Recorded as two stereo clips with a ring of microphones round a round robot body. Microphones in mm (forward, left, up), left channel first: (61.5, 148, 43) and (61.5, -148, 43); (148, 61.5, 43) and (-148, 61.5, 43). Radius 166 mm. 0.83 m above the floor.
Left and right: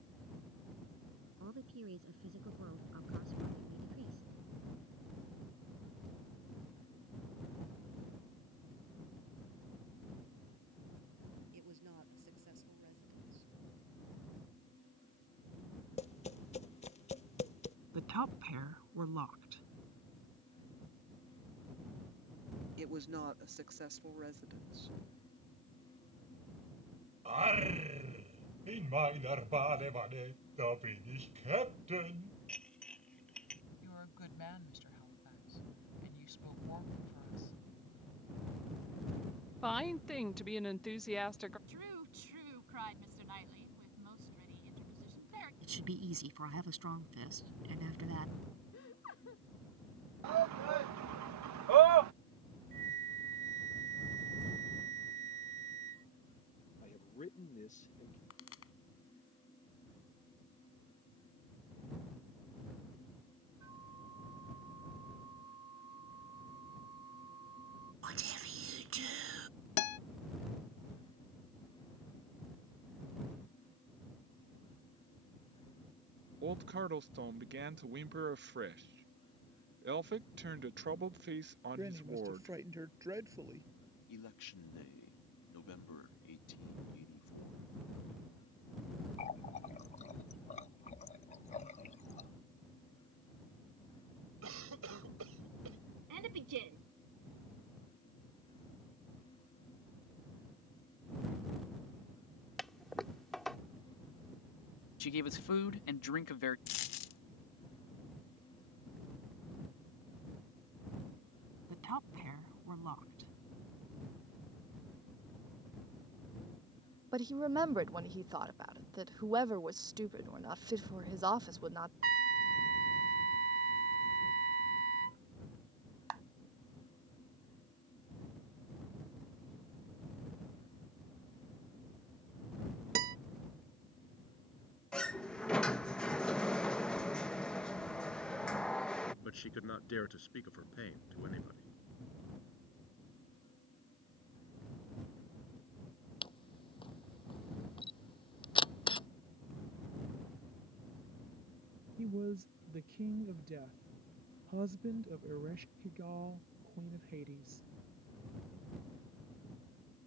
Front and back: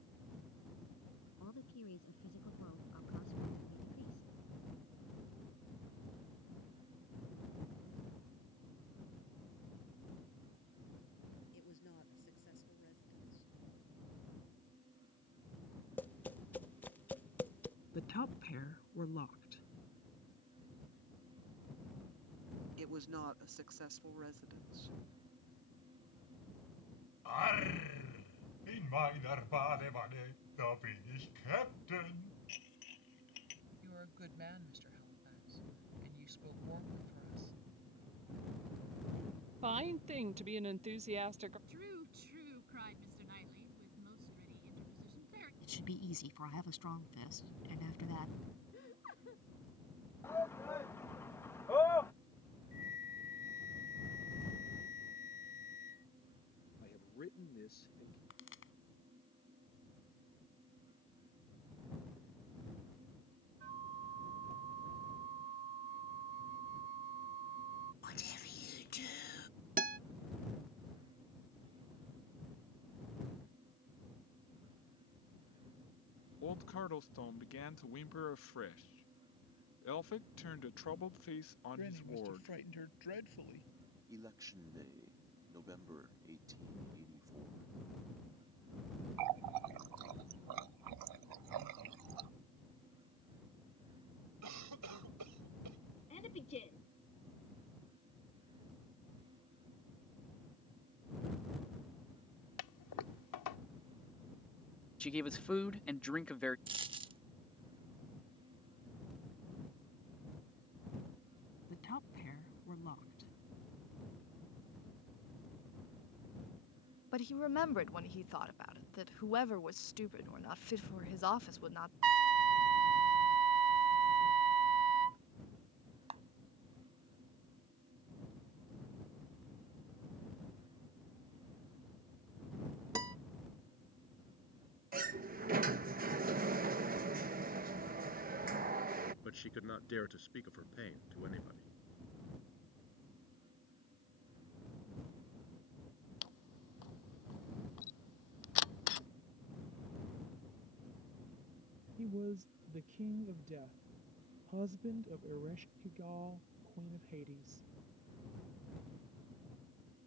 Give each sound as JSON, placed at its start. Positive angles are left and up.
{"t": 1.4, "sound": "a woman speaking", "azimuth_deg": -45}
{"t": 11.5, "sound": "a woman speaking", "azimuth_deg": -55}
{"t": 16.0, "sound": "tapping", "azimuth_deg": 75}
{"t": 17.9, "sound": "a woman speaking", "azimuth_deg": -65}
{"t": 22.8, "sound": "a woman speaking", "azimuth_deg": -145}
{"t": 27.2, "sound": "singing", "azimuth_deg": -20}
{"t": 32.5, "sound": "dishes clattering", "azimuth_deg": 5}
{"t": 33.8, "sound": "a woman speaking", "azimuth_deg": 120}
{"t": 39.6, "sound": "a woman speaking", "azimuth_deg": 175}
{"t": 41.7, "sound": "a woman speaking", "azimuth_deg": -115}
{"t": 45.6, "sound": "a woman speaking", "azimuth_deg": -45}
{"t": 48.7, "sound": "laughter", "azimuth_deg": 50}
{"t": 50.2, "sound": "a shout", "azimuth_deg": -80}
{"t": 52.7, "sound": "a flute", "azimuth_deg": -70}
{"t": 56.8, "sound": "a man speaking", "azimuth_deg": 40}
{"t": 58.3, "sound": "a pop", "azimuth_deg": 45}
{"t": 63.6, "sound": "a flute", "azimuth_deg": -170}
{"t": 68.0, "sound": "whispering", "azimuth_deg": -55}
{"t": 69.8, "sound": "a guitar", "azimuth_deg": 115}
{"t": 76.4, "sound": "a man speaking", "azimuth_deg": -40}
{"t": 81.8, "sound": "a man speaking", "azimuth_deg": -10}
{"t": 84.1, "sound": "a man speaking", "azimuth_deg": 100}
{"t": 89.2, "sound": "a running tap", "azimuth_deg": 160}
{"t": 94.4, "sound": "a cough", "azimuth_deg": -140}
{"t": 96.1, "sound": "a woman speaking", "azimuth_deg": -70}
{"t": 102.6, "sound": "a toilet flushing", "azimuth_deg": 0}
{"t": 105.0, "sound": "a man speaking", "azimuth_deg": 85}
{"t": 106.7, "sound": "a dropped coin", "azimuth_deg": 110}
{"t": 111.7, "sound": "a woman speaking", "azimuth_deg": -65}
{"t": 117.1, "sound": "a woman speaking", "azimuth_deg": -15}
{"t": 122.0, "sound": "a trumpet", "azimuth_deg": -155}
{"t": 126.1, "sound": "a clap", "azimuth_deg": -105}
{"t": 132.9, "sound": "a guitar", "azimuth_deg": -110}
{"t": 134.9, "sound": "a sliding door", "azimuth_deg": 175}
{"t": 139.2, "sound": "a man speaking", "azimuth_deg": 45}
{"t": 146.2, "sound": "a camera shutter", "azimuth_deg": 15}
{"t": 152.0, "sound": "a woman speaking", "azimuth_deg": -130}